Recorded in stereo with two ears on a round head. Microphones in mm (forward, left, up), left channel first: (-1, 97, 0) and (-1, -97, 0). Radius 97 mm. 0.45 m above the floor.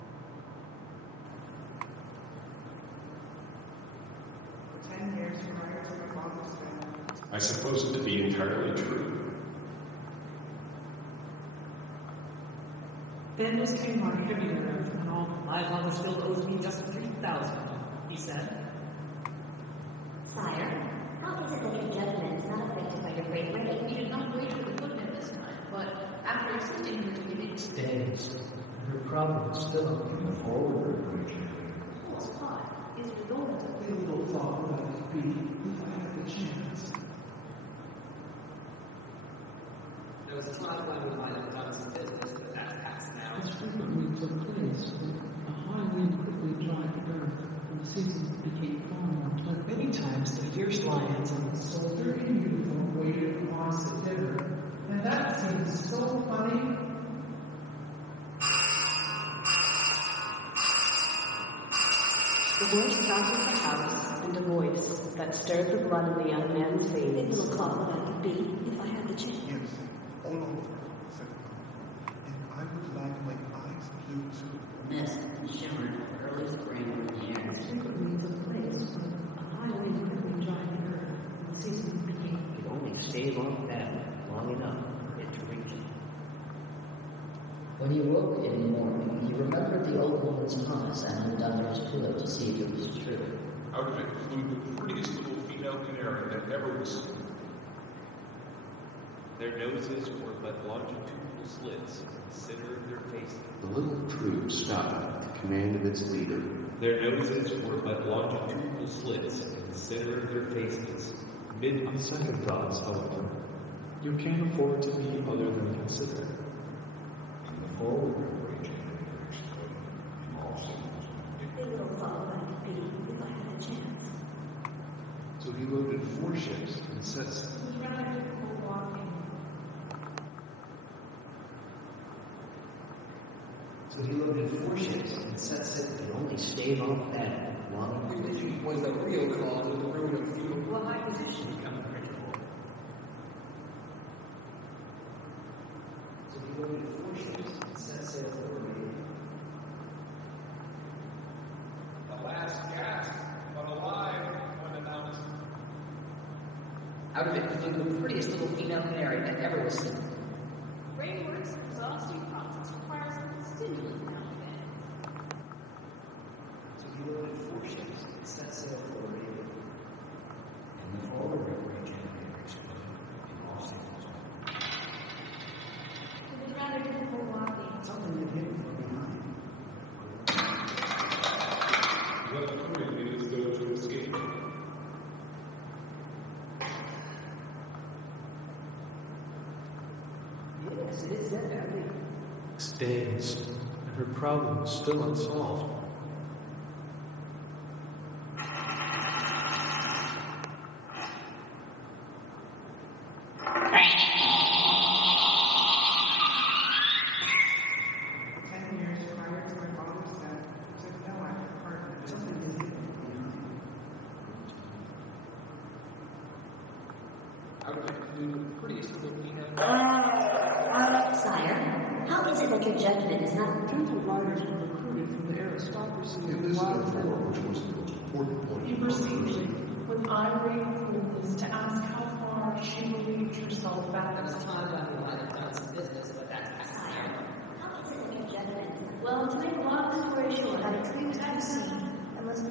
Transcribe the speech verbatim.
Ten years prior to my father's death. I suppose it to be entirely true. Then was King Mark to the earth, and all my father still owes me just three thousand, he said. Sire, how is it that your judgment is not affected by your great rage? He did not wage with the footman this time, but after accepting her committed stays, her problem is still looking forward to wager. What's thought is the goal. They little thought what I would be if I had the chance. There was a time when we might have done some business, but that's past now. This frequently took place. A high wind quickly dried the earth, and the seasons became far more pleasant. Many times the fierce lions and the soldier in uniform waited upon us at dinner, and that seemed so funny. The voice startled the house, and a voice that stirred the blood of the young man's veins. They little thought what I could be if I had the chance. Yes, all over, said the and I would like my eyes blue too. Mist shimmered early spring in the air. It's frequently took place, but a high wind quickly dried the earth, and the seasons became. You could only stave off that long enough for it to reach it. When he woke in the morning, he remembered the old woman's promise and undid under his pillow to see if it was true. Out of it flew the prettiest little female canary that ever was seen. Their noses were but longitudinal slits in the center of their faces. The little troop stopped at the command of its leader. Their noses were but longitudinal slits in the center of their faces. Mid on second thoughts, however, you can't afford to be other than considerate. Forward raging from all sides. They little thought what I could be if I had a chance. So he loaded four ships and set sail. It was rather difficult walking. So he loaded four ships and set sail. Could only stave off that long. Religion was a real cause of the ruin of feudal. Well, my position become critical. So he loaded four ships. Set sail for me. The last gasp, but alive, one announced. Out of it flew the prettiest little female canary that ever was seen. Brain works and exhausting process requires a stimulant now and then. So he loaded four ships and set sail for me. And the forward regenerator exploded in all sails. It was rather difficult walking. Something that hit from behind. What point made us go to escape? Yes, it is that early. Stays, and her problem is still unsolved. Sire, how is it that your judgment is not... Gentle riders were recruited from the aristocracy of the wild war, which was the most important point. He proceeded with irate coolness to ask how far she believed herself back. There was a time when we might have done some business, but that's... Sire, how is it that your judgment... Well, to make a long story short, I excuse I've seen, unless...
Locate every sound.
4.7 s a woman speaking: 20° right (ahead or behind), 1.9 m
7.3 s a man speaking: 25° right (ahead or behind), 1.2 m
13.4 s a woman speaking: 25° right (ahead or behind), 1.0 m
15.4 s a man speaking: 15° right (ahead or behind), 1.1 m
20.2 s a woman speaking: 10° right (ahead or behind), 1.4 m
23.9 s a woman speaking: 20° right (ahead or behind), 1.4 m
27.6 s a man speaking: 25° left (ahead or behind), 1.2 m
30.1 s a man speaking: 15° right (ahead or behind), 2 m
31.9 s a woman speaking: 65° left (ahead or behind), 1.8 m
33.8 s a woman speaking: 5° left (ahead or behind), 2.5 m
40.3 s a man speaking: 35° left (ahead or behind), 1.4 m
43.4 s a woman speaking: 25° right (ahead or behind), 0.8 m
49.7 s a woman speaking: 50° right (ahead or behind), 1.5 m
51.5 s a woman speaking: 25° right (ahead or behind), 1.9 m
58.4 s a doorbell: 15° right (ahead or behind), 1.8 m
62.6 s a woman speaking: 5° left (ahead or behind), 0.8 m
67.2 s a woman speaking: 25° left (ahead or behind), 0.7 m
69.4 s a man speaking: centre (ahead or behind), 1.1 m
74.8 s a man speaking: 50° left (ahead or behind), 1.8 m
77.5 s a woman speaking: 10° left (ahead or behind), 1.4 m
82.5 s a man speaking: 5° left (ahead or behind), 1.0 m
87.8 s a man speaking: 50° left (ahead or behind), 1.2 m
93.7 s a man speaking: 5° right (ahead or behind), 1.5 m
99.4 s a man speaking: centre (ahead or behind), 0.8 m
103.6 s a man speaking: 20° right (ahead or behind), 0.8 m
106.8 s a man speaking: 30° left (ahead or behind), 1.0 m
111.9 s a man speaking: 20° left (ahead or behind), 0.8 m
117.4 s a man speaking: 35° left (ahead or behind), 1.4 m
121.6 s a woman speaking: 10° right (ahead or behind), 2.5 m
125.4 s a man speaking: 5° left (ahead or behind), 0.7 m
127.5 s a woman speaking: 25° left (ahead or behind), 2 m
133.9 s a man speaking: 55° left (ahead or behind), 2 m
135.9 s a man speaking: 20° right (ahead or behind), 0.8 m
138.1 s a man speaking: 15° right (ahead or behind), 1.3 m
140.7 s a man speaking: 10° right (ahead or behind), 1.4 m
146.3 s a man speaking: 40° right (ahead or behind), 2.5 m
151.9 s a woman speaking: 25° right (ahead or behind), 2.5 m
157.1 s a man speaking: 5° right (ahead or behind), 1.6 m
161.0 s a woman speaking: 15° left (ahead or behind), 1.0 m
166.8 s a man speaking: 30° left (ahead or behind), 1.6 m
170.8 s a man speaking: 65° left (ahead or behind), 1.9 m
174.4 s a dropped coin: 55° right (ahead or behind), 1.1 m
176.3 s a woman speaking: 20° left (ahead or behind), 1.2 m
177.8 s a man speaking: 15° right (ahead or behind), 1.2 m
180.3 s typing on a keyboard: centre (ahead or behind), 0.9 m
182.2 s a man speaking: 55° right (ahead or behind), 1.8 m
184.1 s a piano: 65° right (ahead or behind), 1.0 m
186.6 s a crack: 35° right (ahead or behind), 1.3 m
190.6 s a man speaking: 20° right (ahead or behind), 1.2 m
192.6 s a man speaking: centre (ahead or behind), 0.9 m
198.4 s a dropped coin: 10° left (ahead or behind), 0.8 m
203.7 s a scream: 5° left (ahead or behind), 0.8 m
208.3 s a woman speaking: 5° left (ahead or behind), 1.0 m
212.1 s a man speaking: 50° left (ahead or behind), 1.6 m
217.6 s a man speaking: 20° left (ahead or behind), 0.8 m
219.6 s a blender: 5° right (ahead or behind), 0.7 m
221.1 s a woman speaking: 50° right (ahead or behind), 1.4 m
223.6 s a woman speaking: 20° right (ahead or behind), 0.7 m
226.3 s a man speaking: 30° right (ahead or behind), 1.4 m
228.6 s a woman speaking: 45° right (ahead or behind), 2.5 m
234.2 s a man speaking: 30° left (ahead or behind), 1.3 m
236.6 s a woman speaking: 50° right (ahead or behind), 1.5 m
239.0 s a woman speaking: 55° right (ahead or behind), 1.3 m
240.6 s a woman speaking: 15° right (ahead or behind), 0.7 m